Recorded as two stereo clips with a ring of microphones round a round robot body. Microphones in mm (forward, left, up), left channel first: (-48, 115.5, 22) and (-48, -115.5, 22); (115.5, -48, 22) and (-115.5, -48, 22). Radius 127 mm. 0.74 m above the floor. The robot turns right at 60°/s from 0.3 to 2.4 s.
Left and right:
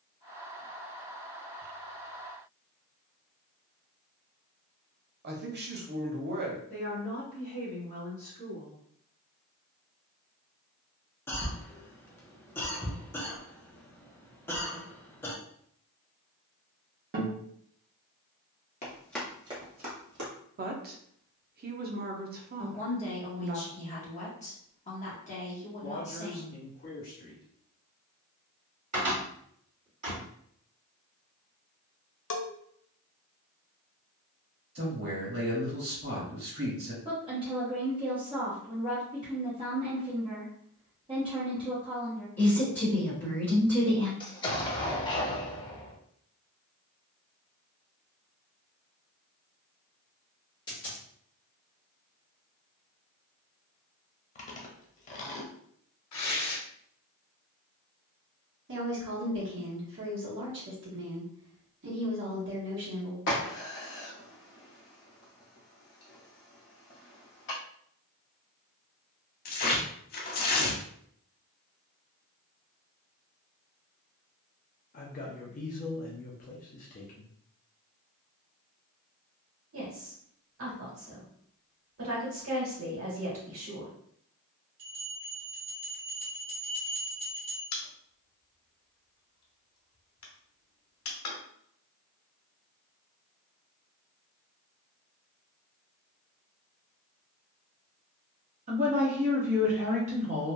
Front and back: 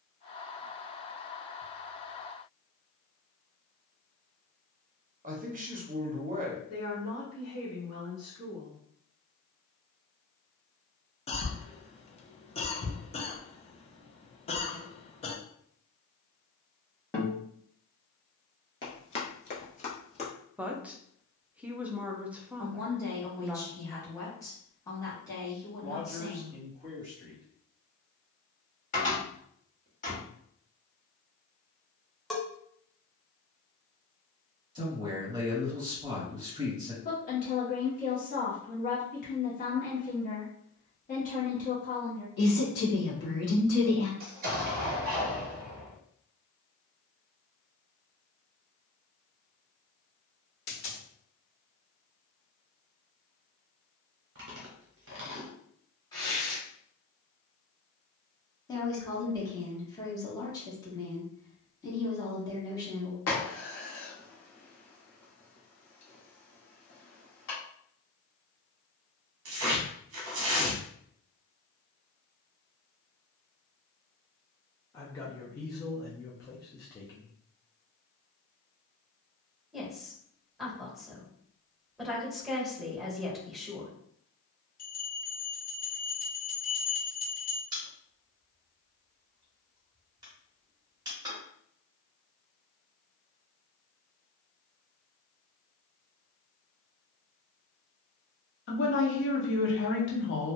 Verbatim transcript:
They are not behaving well in school. But he was Margaret's On father, one day on which not. he had wept, on that day he would not Lodgers sing. in Queer Street. Somewhere lay a little spot of streets. Cook until a grain feels soft when rubbed between the thumb and finger. Then turn into a colander. Is it to be a burden to the end? They always called him Big Hand, for he was a large-fisted man, and he was all of their notion of a... I've got your easel and your place is taken. Yes, I thought so. But I could scarcely as yet be sure. And when I hear of you at Harrington Hall,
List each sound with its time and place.
5.2 s a man speaking: 130° right, 0.9 m
6.7 s a woman speaking: 25° left, 1.2 m
11.3 s a cough: 20° left, 0.6 m
17.1 s a guitar: 75° right, 1.1 m
18.8 s running footsteps: 55° left, 0.8 m; by 20.3 s 60° right, 1.3 m
20.6 s a woman speaking: 100° right, 0.6 m
22.6 s a woman speaking: 65° left, 1.0 m
25.8 s a man speaking: 110° left, 1.5 m
28.9 s a cupboard door: 45° right, 1.5 m
32.3 s a bell: 90° left, 0.5 m
34.8 s a man speaking: 115° right, 1.7 m
37.0 s a woman speaking: 30° right, 0.9 m
42.4 s a woman speaking: 15° left, 1.4 m
44.2 s an explosion: 150° left, 0.6 m
50.7 s a dropped coin: 15° left, 1.0 m
54.4 s chewing: 145° left, 0.7 m
56.1 s tearing paper: 75° left, 0.9 m
58.7 s a woman speaking: 70° right, 1.2 m
63.3 s a crack: 40° left, 0.9 m
69.5 s tearing paper: 140° left, 0.7 m
74.9 s a man speaking: 65° left, 0.5 m
79.7 s a woman speaking: 90° right, 1.4 m
84.8 s a bell: 55° right, 1.7 m
87.7 s a pop: 105° left, 0.8 m
98.7 s a woman speaking: 30° right, 1.0 m